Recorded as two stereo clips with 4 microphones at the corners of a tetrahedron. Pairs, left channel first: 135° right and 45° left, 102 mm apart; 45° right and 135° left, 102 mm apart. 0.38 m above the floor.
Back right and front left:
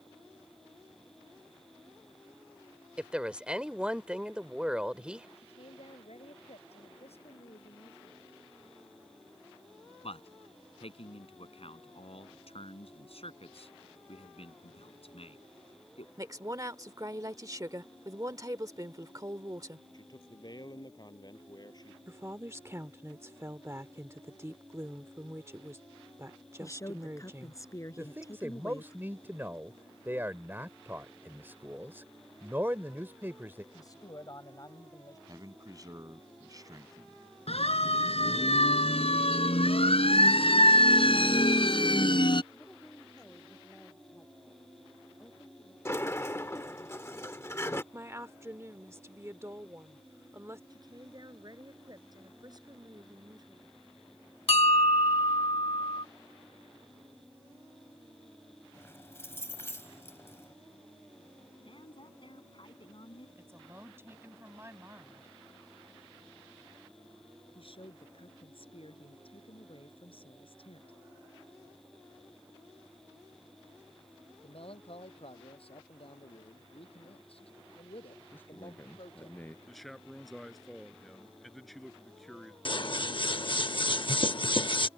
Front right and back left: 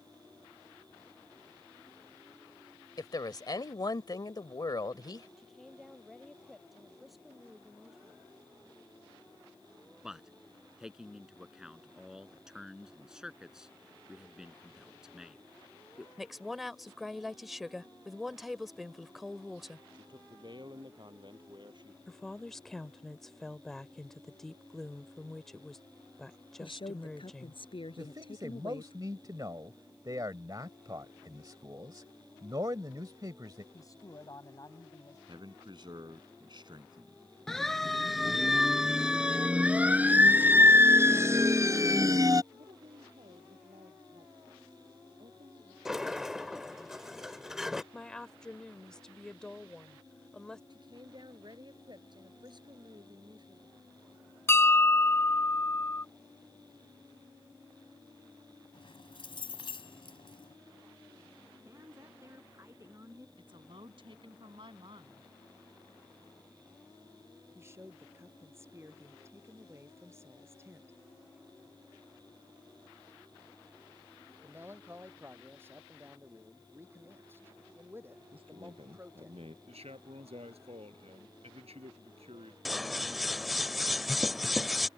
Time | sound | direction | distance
3.0 | a woman speaking | 30° right | ?
5.4 | a woman speaking | 135° right | ?
10.0 | a man speaking | 140° right | ?
16.2 | a woman speaking | 45° left | ?
19.9 | a man speaking | 175° left | ?
22.1 | a woman speaking | 35° left | ?
26.6 | a woman speaking | 75° right | ?
28.0 | a man speaking | 105° left | ?
33.7 | a man speaking | 90° right | ?
35.3 | a man speaking | 95° left | ?
37.5 | a siren | 130° right | ?
42.5 | a woman speaking | 145° left | ?
45.9 | a sliding door | 145° right | ?
47.9 | a woman speaking | 25° left | ?
50.7 | a woman speaking | 90° left | ?
54.5 | a bell | 110° right | ?
58.7 | keys jangling | 70° right | ?
61.6 | a woman speaking | 165° right | ?
63.4 | a woman speaking | 110° left | ?
67.5 | a woman speaking | 160° right | ?
74.4 | a man speaking | 160° right | ?
78.3 | a man speaking | 155° left | ?
79.7 | a man speaking | 135° left | ?
82.7 | scissors | 135° right | ?